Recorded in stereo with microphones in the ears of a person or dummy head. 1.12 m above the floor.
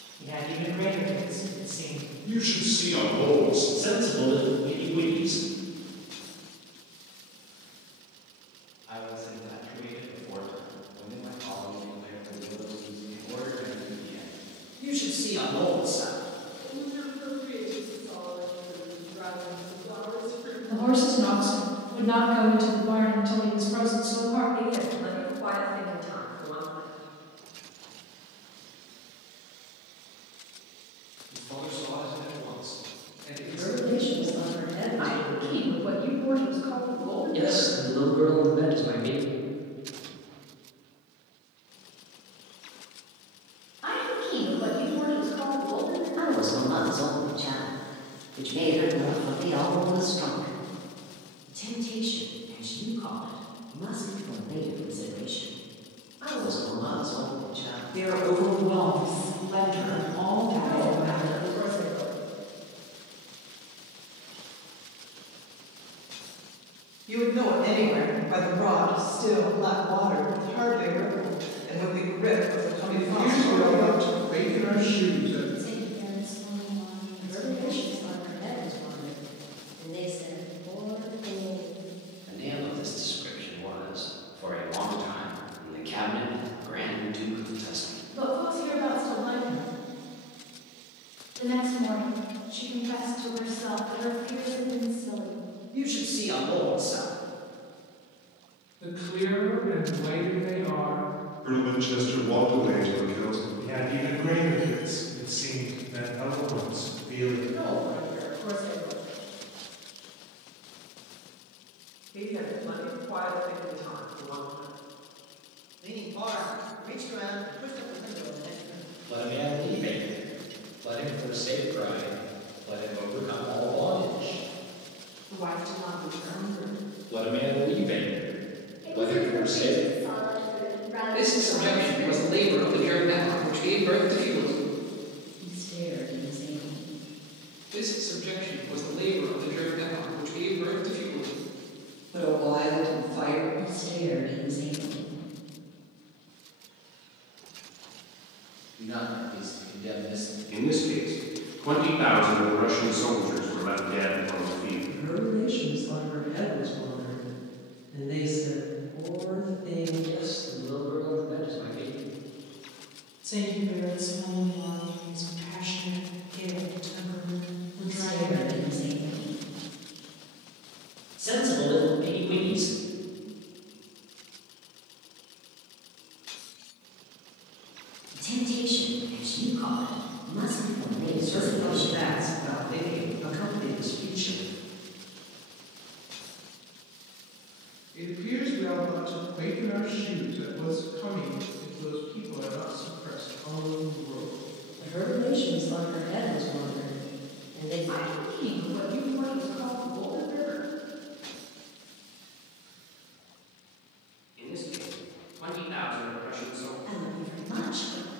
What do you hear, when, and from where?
0.2 s a man speaking: 20° right (ahead or behind), 0.7 m
2.2 s a man speaking: 35° left (ahead or behind), 1.4 m
3.7 s a man speaking: 35° right (ahead or behind), 0.9 m
8.9 s a man speaking: 35° left (ahead or behind), 1.4 m
14.8 s a man speaking: 75° left (ahead or behind), 1.1 m
16.6 s a woman speaking: 45° right (ahead or behind), 1.0 m
20.7 s a woman speaking: 5° left (ahead or behind), 1.0 m
24.5 s a woman speaking: 55° left (ahead or behind), 1.0 m
31.3 s a man speaking: 30° right (ahead or behind), 0.6 m
33.4 s a woman speaking: 25° right (ahead or behind), 0.9 m
35.0 s a woman speaking: 15° right (ahead or behind), 0.5 m
37.3 s a man speaking: 45° right (ahead or behind), 0.6 m
43.8 s a woman speaking: 15° left (ahead or behind), 1.0 m
46.2 s a woman speaking: 25° right (ahead or behind), 0.5 m
51.5 s a woman speaking: 10° left (ahead or behind), 0.9 m
56.2 s a woman speaking: 25° left (ahead or behind), 1.5 m
57.9 s a woman speaking: 65° left (ahead or behind), 1.3 m
60.6 s a woman speaking: 45° right (ahead or behind), 1.1 m
67.1 s a woman speaking: 45° right (ahead or behind), 1.1 m
72.9 s a woman speaking: 50° right (ahead or behind), 0.7 m
75.6 s a woman speaking: 40° right (ahead or behind), 0.9 m
77.2 s a woman speaking: 25° left (ahead or behind), 0.6 m
82.3 s a man speaking: 35° right (ahead or behind), 0.8 m
88.1 s a woman speaking: 15° right (ahead or behind), 0.9 m
91.4 s a woman speaking: 65° left (ahead or behind), 1.1 m
95.7 s a man speaking: 50° right (ahead or behind), 0.5 m
98.8 s a woman speaking: 35° left (ahead or behind), 1.4 m
101.4 s a man speaking: 40° right (ahead or behind), 0.8 m
103.6 s a man speaking: 10° right (ahead or behind), 0.7 m
107.5 s a woman speaking: 75° left (ahead or behind), 1.2 m
112.1 s a woman speaking: 65° left (ahead or behind), 0.7 m
115.8 s a man speaking: 40° right (ahead or behind), 0.5 m
119.1 s a man speaking: 60° right (ahead or behind), 0.8 m
125.3 s a woman speaking: 60° left (ahead or behind), 1.0 m
127.1 s a man speaking: 45° left (ahead or behind), 0.8 m
128.8 s a woman speaking: 45° left (ahead or behind), 1.1 m
131.1 s a man speaking: 10° right (ahead or behind), 0.6 m
135.4 s a woman speaking: 50° right (ahead or behind), 0.9 m
137.7 s a man speaking: 80° right, 0.7 m
142.1 s a woman speaking: 40° right (ahead or behind), 1.0 m
143.6 s a woman speaking: 5° right (ahead or behind), 0.9 m
148.8 s a man speaking: 50° right (ahead or behind), 0.7 m
150.5 s a man speaking: 10° left (ahead or behind), 1.1 m
154.9 s a woman speaking: 30° left (ahead or behind), 1.5 m
160.1 s a man speaking: 30° left (ahead or behind), 0.9 m
163.2 s a woman speaking: 25° left (ahead or behind), 0.7 m
167.8 s a woman speaking: 30° left (ahead or behind), 1.2 m
171.2 s a man speaking: 40° left (ahead or behind), 1.2 m
178.1 s a woman speaking: 55° right (ahead or behind), 1.3 m
181.2 s a man speaking: 65° left (ahead or behind), 1.4 m
187.9 s a woman speaking: 30° left (ahead or behind), 1.5 m
194.8 s a woman speaking: 30° left (ahead or behind), 0.7 m
197.9 s a woman speaking: 55° right (ahead or behind), 1.3 m
204.4 s a man speaking: 55° left (ahead or behind), 1.3 m
206.8 s a woman speaking: 45° left (ahead or behind), 0.9 m